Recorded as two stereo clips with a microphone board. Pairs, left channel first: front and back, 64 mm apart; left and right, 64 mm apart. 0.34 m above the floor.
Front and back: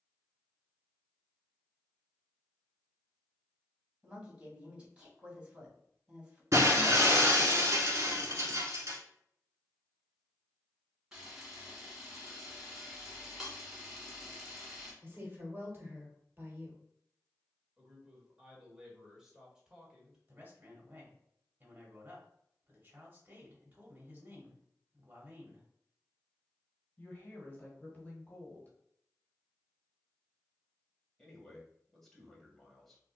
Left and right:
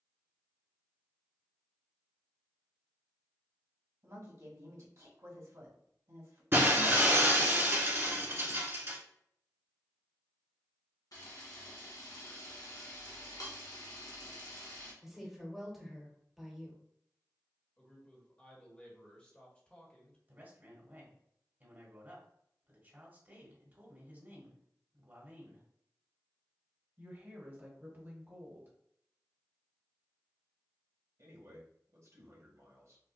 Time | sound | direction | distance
4.0 | a woman speaking | 110° right | 1.7 m
6.5 | breaking glass | 140° right | 1.1 m
11.1 | a camera shutter | 95° left | 1.9 m
15.0 | a woman speaking | 175° right | 1.3 m
17.8 | a man speaking | 120° left | 1.3 m
20.3 | a man speaking | 130° right | 2 m
27.0 | a woman speaking | 50° right | 1.6 m
31.2 | a man speaking | 85° right | 1.3 m